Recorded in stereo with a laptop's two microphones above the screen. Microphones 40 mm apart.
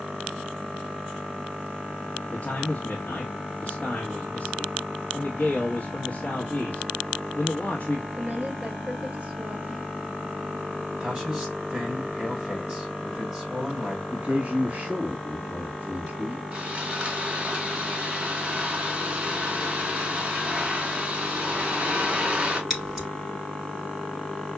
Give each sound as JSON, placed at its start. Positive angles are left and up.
{"t": 2.3, "sound": "a man speaking", "side_deg": 30, "distance_m": 1.4}
{"t": 8.1, "sound": "a woman speaking", "side_deg": -30, "distance_m": 3.0}
{"t": 11.0, "sound": "a man speaking", "side_deg": -15, "distance_m": 4.0}
{"t": 14.1, "sound": "a man speaking", "side_deg": -40, "distance_m": 1.9}
{"t": 16.5, "sound": "sawing", "side_deg": -30, "distance_m": 2.0}
{"t": 22.7, "sound": "scissors", "side_deg": -10, "distance_m": 4.5}